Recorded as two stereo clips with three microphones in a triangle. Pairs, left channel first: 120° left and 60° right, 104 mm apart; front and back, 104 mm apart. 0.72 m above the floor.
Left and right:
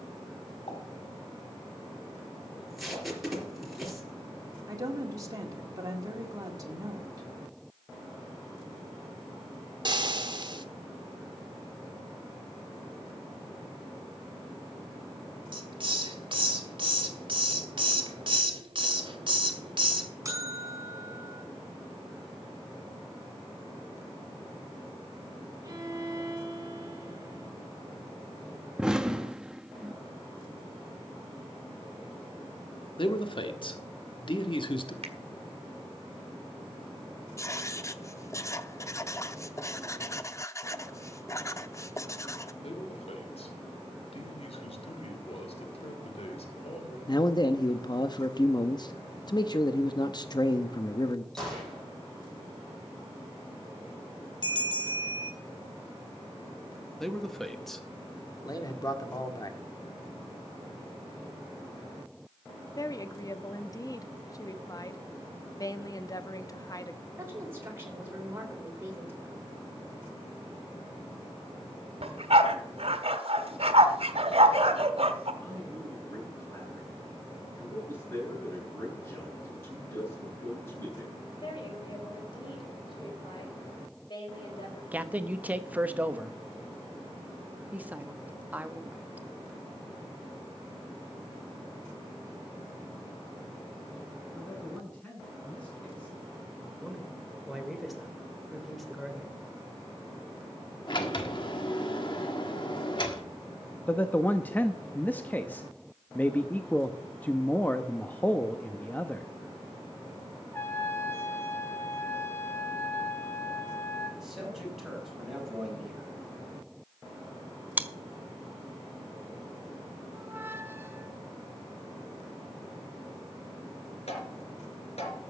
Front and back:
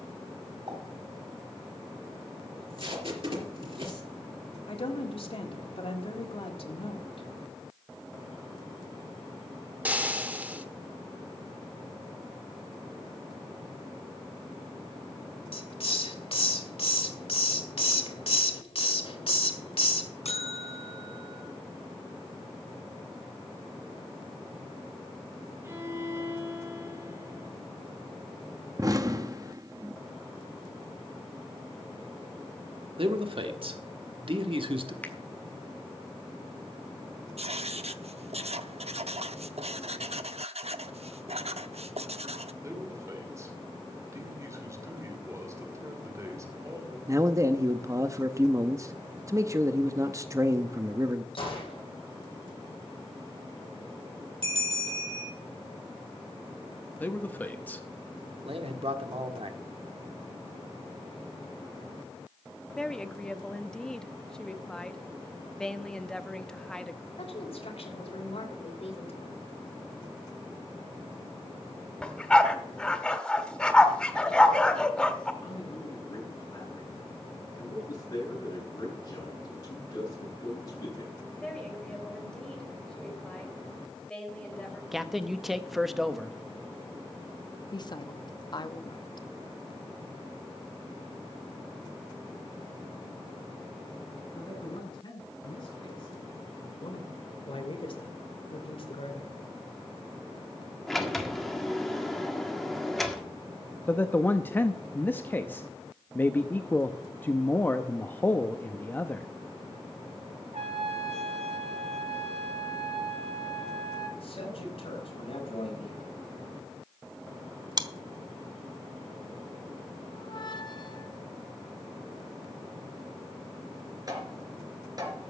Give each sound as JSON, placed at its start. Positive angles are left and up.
{"t": 0.7, "sound": "a pop", "azimuth_deg": 145, "distance_m": 4.0}
{"t": 2.5, "sound": "tape being pulled", "azimuth_deg": -150, "distance_m": 4.0}
{"t": 4.7, "sound": "a woman speaking", "azimuth_deg": -10, "distance_m": 1.9}
{"t": 9.8, "sound": "frying", "azimuth_deg": -105, "distance_m": 0.8}
{"t": 15.5, "sound": "a hiss", "azimuth_deg": -20, "distance_m": 1.8}
{"t": 20.2, "sound": "a buzzer", "azimuth_deg": 5, "distance_m": 5.0}
{"t": 25.6, "sound": "a violin", "azimuth_deg": -120, "distance_m": 2.5}
{"t": 28.8, "sound": "an explosion", "azimuth_deg": -140, "distance_m": 0.7}
{"t": 33.0, "sound": "a man speaking", "azimuth_deg": 155, "distance_m": 1.3}
{"t": 35.0, "sound": "a finger snap", "azimuth_deg": -75, "distance_m": 1.5}
{"t": 37.4, "sound": "writing", "azimuth_deg": -175, "distance_m": 0.6}
{"t": 42.6, "sound": "a man speaking", "azimuth_deg": 120, "distance_m": 2.5}
{"t": 47.1, "sound": "a man speaking", "azimuth_deg": 135, "distance_m": 0.7}
{"t": 51.4, "sound": "a gunshot", "azimuth_deg": 35, "distance_m": 6.0}
{"t": 54.4, "sound": "a bell", "azimuth_deg": 160, "distance_m": 2.5}
{"t": 57.0, "sound": "a man speaking", "azimuth_deg": 40, "distance_m": 1.1}
{"t": 58.5, "sound": "a man speaking", "azimuth_deg": 170, "distance_m": 1.6}
{"t": 62.8, "sound": "a woman speaking", "azimuth_deg": 80, "distance_m": 0.7}
{"t": 67.2, "sound": "a woman speaking", "azimuth_deg": 5, "distance_m": 3.5}
{"t": 72.0, "sound": "a dog barking", "azimuth_deg": -80, "distance_m": 1.5}
{"t": 75.4, "sound": "a man speaking", "azimuth_deg": 50, "distance_m": 8.5}
{"t": 81.4, "sound": "a woman speaking", "azimuth_deg": 80, "distance_m": 4.0}
{"t": 84.9, "sound": "a man speaking", "azimuth_deg": -95, "distance_m": 0.8}
{"t": 87.7, "sound": "a woman speaking", "azimuth_deg": 10, "distance_m": 0.9}
{"t": 94.3, "sound": "a man speaking", "azimuth_deg": 45, "distance_m": 7.5}
{"t": 96.8, "sound": "a man speaking", "azimuth_deg": 30, "distance_m": 2.5}
{"t": 100.9, "sound": "a sliding door", "azimuth_deg": 90, "distance_m": 1.5}
{"t": 103.9, "sound": "a man speaking", "azimuth_deg": 60, "distance_m": 0.7}
{"t": 110.5, "sound": "a trumpet", "azimuth_deg": -170, "distance_m": 1.7}
{"t": 114.2, "sound": "a man speaking", "azimuth_deg": 25, "distance_m": 4.0}
{"t": 117.8, "sound": "chewing", "azimuth_deg": -135, "distance_m": 0.7}
{"t": 120.1, "sound": "a squeak", "azimuth_deg": 0, "distance_m": 0.6}
{"t": 124.1, "sound": "tapping", "azimuth_deg": 130, "distance_m": 3.5}